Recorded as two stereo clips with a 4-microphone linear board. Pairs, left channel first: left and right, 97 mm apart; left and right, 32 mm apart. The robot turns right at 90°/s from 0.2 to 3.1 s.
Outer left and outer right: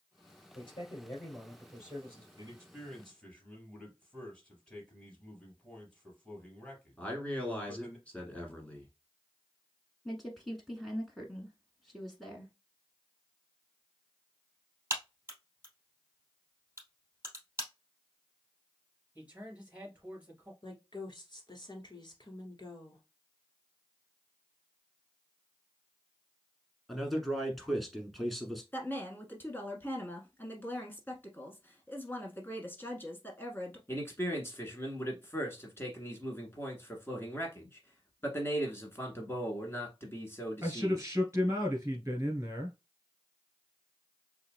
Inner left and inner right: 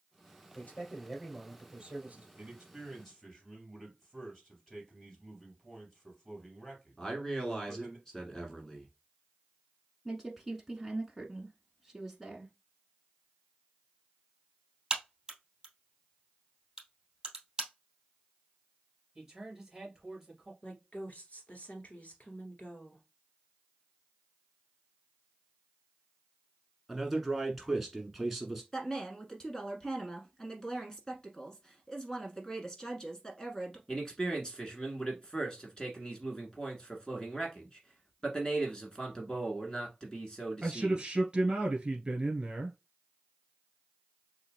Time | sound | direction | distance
0.6 | a man speaking | 110° left | 2.5 m
2.4 | a man speaking | 50° right (ahead or behind) | 3 m
7.0 | a man speaking | 15° left (ahead or behind) | 1.4 m
10.1 | a woman speaking | centre (ahead or behind) | 1.1 m
14.9 | a crack | 25° right (ahead or behind) | 3 m
19.1 | a man speaking | 15° right (ahead or behind) | 2.5 m
20.6 | a woman speaking | 50° left (ahead or behind) | 1.6 m
26.9 | a man speaking | centre (ahead or behind) | 1.1 m
28.7 | a woman speaking | 20° left (ahead or behind) | 1.2 m
33.9 | a man speaking | 25° left (ahead or behind) | 1.4 m
40.6 | a man speaking | 30° right (ahead or behind) | 1.9 m